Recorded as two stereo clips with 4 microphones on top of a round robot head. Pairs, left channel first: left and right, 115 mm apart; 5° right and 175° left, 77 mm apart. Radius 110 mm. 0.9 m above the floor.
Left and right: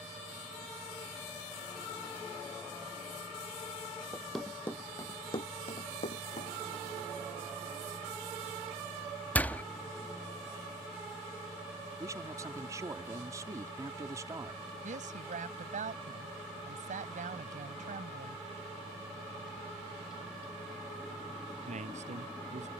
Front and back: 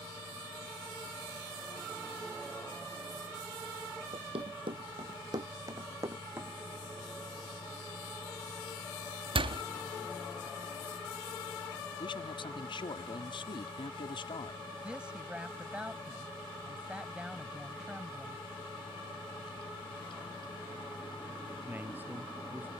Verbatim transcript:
We shall have something short and sweet after the start. This he wrapped about me and sat down again trembling. Mainsting was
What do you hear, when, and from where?
4.1 s running footsteps: 170° right; by 6.5 s 120° left
9.3 s a door slam: 170° left
12.0 s a man speaking: 25° right
14.8 s a woman speaking: 105° right
21.7 s a man speaking: 115° right